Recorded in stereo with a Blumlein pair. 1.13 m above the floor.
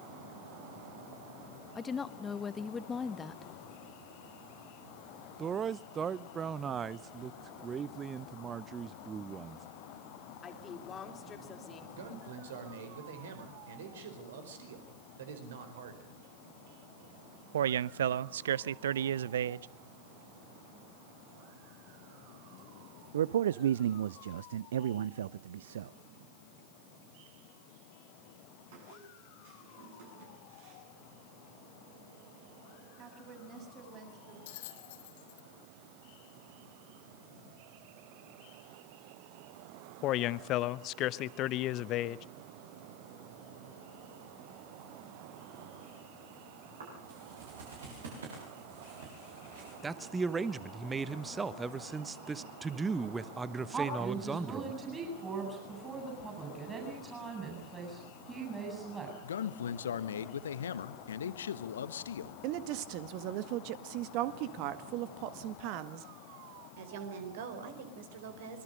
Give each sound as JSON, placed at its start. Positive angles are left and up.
{"t": 1.8, "sound": "a woman speaking", "azimuth_deg": 15, "distance_m": 1.2}
{"t": 5.4, "sound": "a man speaking", "azimuth_deg": -20, "distance_m": 0.6}
{"t": 10.4, "sound": "a woman speaking", "azimuth_deg": 25, "distance_m": 3.5}
{"t": 11.9, "sound": "a man speaking", "azimuth_deg": -60, "distance_m": 4.5}
{"t": 17.5, "sound": "a man speaking", "azimuth_deg": -65, "distance_m": 0.6}
{"t": 23.1, "sound": "a man speaking", "azimuth_deg": -60, "distance_m": 0.6}
{"t": 28.7, "sound": "a squeak", "azimuth_deg": -55, "distance_m": 9.0}
{"t": 33.0, "sound": "a woman speaking", "azimuth_deg": -35, "distance_m": 6.5}
{"t": 34.5, "sound": "a bell", "azimuth_deg": 50, "distance_m": 2.5}
{"t": 40.0, "sound": "a man speaking", "azimuth_deg": 35, "distance_m": 0.8}
{"t": 46.8, "sound": "footsteps", "azimuth_deg": -65, "distance_m": 10.0}
{"t": 49.8, "sound": "a man speaking", "azimuth_deg": -15, "distance_m": 1.2}
{"t": 53.7, "sound": "a woman speaking", "azimuth_deg": -20, "distance_m": 8.0}
{"t": 59.2, "sound": "a man speaking", "azimuth_deg": 65, "distance_m": 1.3}
{"t": 62.4, "sound": "a woman speaking", "azimuth_deg": -45, "distance_m": 1.8}
{"t": 66.8, "sound": "a woman speaking", "azimuth_deg": -55, "distance_m": 4.5}